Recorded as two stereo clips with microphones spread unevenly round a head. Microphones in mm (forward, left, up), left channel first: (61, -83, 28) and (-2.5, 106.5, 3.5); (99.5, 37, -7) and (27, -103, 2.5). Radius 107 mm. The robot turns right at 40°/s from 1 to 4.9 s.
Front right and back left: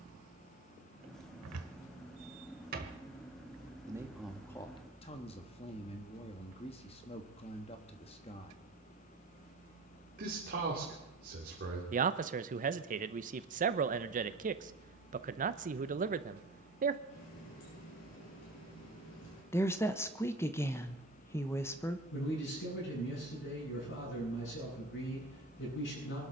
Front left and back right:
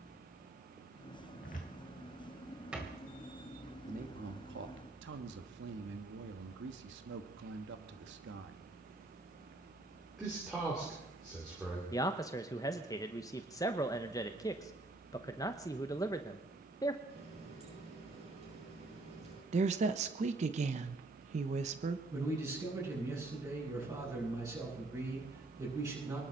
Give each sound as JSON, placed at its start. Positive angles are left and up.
{"t": 1.4, "sound": "a cupboard door", "azimuth_deg": 110, "distance_m": 1.2}
{"t": 3.9, "sound": "a man speaking", "azimuth_deg": 180, "distance_m": 1.3}
{"t": 10.2, "sound": "a man speaking", "azimuth_deg": 155, "distance_m": 2.5}
{"t": 11.9, "sound": "a man speaking", "azimuth_deg": 125, "distance_m": 0.8}
{"t": 17.1, "sound": "a running tap", "azimuth_deg": -70, "distance_m": 9.5}
{"t": 19.5, "sound": "a woman speaking", "azimuth_deg": -150, "distance_m": 0.9}
{"t": 22.1, "sound": "a man speaking", "azimuth_deg": -50, "distance_m": 8.0}